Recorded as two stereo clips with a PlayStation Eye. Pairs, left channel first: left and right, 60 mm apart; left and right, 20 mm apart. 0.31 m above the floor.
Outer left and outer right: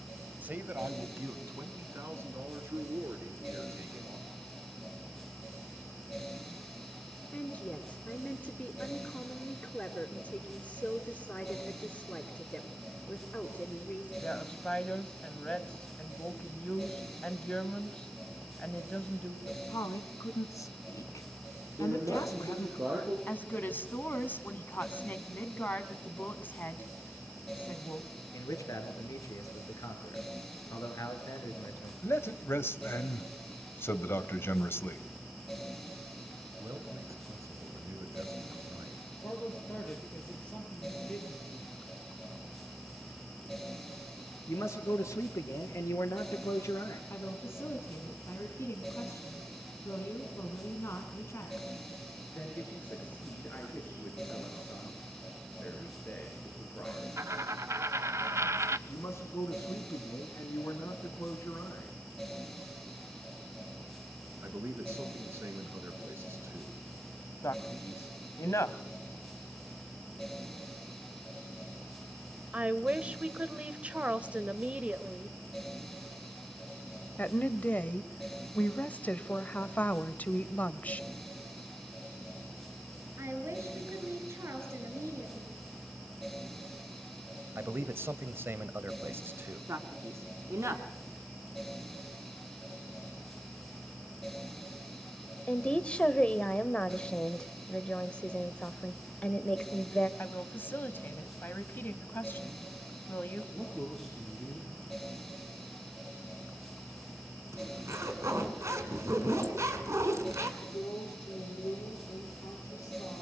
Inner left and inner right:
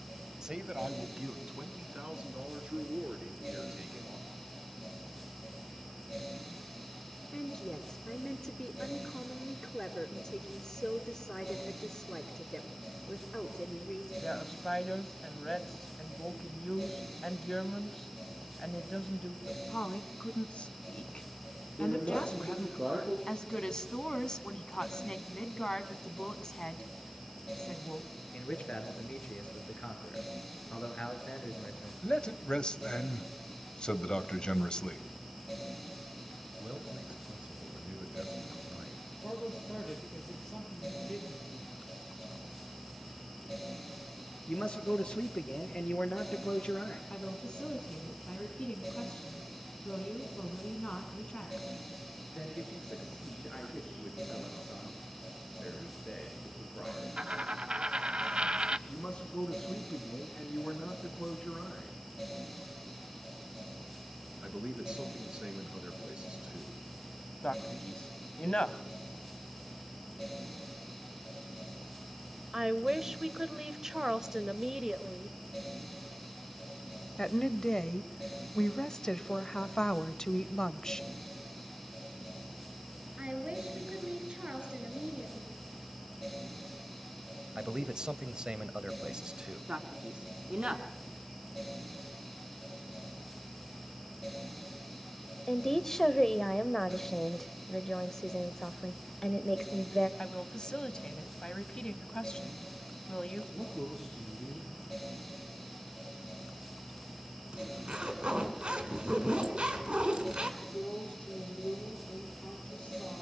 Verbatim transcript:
Say that I will give twenty thousand dollars reward if you don't take him on. And yet, I meant to be uncommonly clever in taking so decided a dislike to him, without any reason. There are spiders and rats and walking mules and Germans, and it doesn't do. Polly couldn't speak. And the path as good as Thor's when he caught Snake Midgard with the bullock's head, said Wolf. In which battle Demetrius was the conqueror, although Alexander's merchants... Let it rest then, said the doctor generously. Well, inexplicable and near the death of crying. Fargo started as if something had taken him. You mustn't go to sleep again, and you are not to close your eyes. I will facilitate it by repeating the question. Will you or will you not retract? Then if you succeed, I wish you would tell us some. Very sad, the friar. You mustn't go to sleep again, and you are not to close your eyes. I believe it's something the same in other places, too. Doctor, enough. I wish we could leave Charleston immediately. At midday, we rested for a half hour to eat lunch. I wish we could leave Charleston immediately. I believe it's something the same in other places, too. Doctor, enough. Indeed, Chevrier, I am not ashamed, rejoined Suzanne softly, and it makes me very... I will facilitate it by repeating the question. Will you? What will you?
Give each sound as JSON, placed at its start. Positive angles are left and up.
{"t": 0.4, "sound": "a man speaking", "side_deg": -30, "distance_m": 1.2}
{"t": 7.3, "sound": "a woman speaking", "side_deg": 20, "distance_m": 4.0}
{"t": 14.2, "sound": "a woman speaking", "side_deg": 15, "distance_m": 2.0}
{"t": 19.5, "sound": "a woman speaking", "side_deg": 65, "distance_m": 3.0}
{"t": 21.8, "sound": "a man speaking", "side_deg": -40, "distance_m": 9.5}
{"t": 23.3, "sound": "a woman speaking", "side_deg": 35, "distance_m": 3.0}
{"t": 28.3, "sound": "a man speaking", "side_deg": 70, "distance_m": 5.0}
{"t": 32.0, "sound": "a man speaking", "side_deg": 45, "distance_m": 1.8}
{"t": 36.6, "sound": "a man speaking", "side_deg": -55, "distance_m": 4.0}
{"t": 39.2, "sound": "a man speaking", "side_deg": 20, "distance_m": 6.0}
{"t": 44.5, "sound": "a man speaking", "side_deg": 60, "distance_m": 3.5}
{"t": 47.1, "sound": "a woman speaking", "side_deg": 45, "distance_m": 3.5}
{"t": 52.3, "sound": "a man speaking", "side_deg": 30, "distance_m": 6.0}
{"t": 57.2, "sound": "a dropped coin", "side_deg": -55, "distance_m": 0.9}
{"t": 58.9, "sound": "a man speaking", "side_deg": 50, "distance_m": 3.5}
{"t": 64.4, "sound": "a man speaking", "side_deg": -40, "distance_m": 3.5}
{"t": 67.4, "sound": "a man speaking", "side_deg": 55, "distance_m": 1.8}
{"t": 72.5, "sound": "a woman speaking", "side_deg": -25, "distance_m": 1.1}
{"t": 77.2, "sound": "a woman speaking", "side_deg": 30, "distance_m": 1.2}
{"t": 83.2, "sound": "a woman speaking", "side_deg": -50, "distance_m": 5.0}
{"t": 87.5, "sound": "a man speaking", "side_deg": -40, "distance_m": 1.2}
{"t": 89.7, "sound": "a man speaking", "side_deg": -50, "distance_m": 3.5}
{"t": 95.5, "sound": "a woman speaking", "side_deg": 20, "distance_m": 1.1}
{"t": 100.2, "sound": "a woman speaking", "side_deg": 35, "distance_m": 1.8}
{"t": 103.5, "sound": "a man speaking", "side_deg": 5, "distance_m": 6.5}
{"t": 107.5, "sound": "a zipper", "side_deg": -50, "distance_m": 3.5}
{"t": 110.6, "sound": "a woman speaking", "side_deg": 60, "distance_m": 9.5}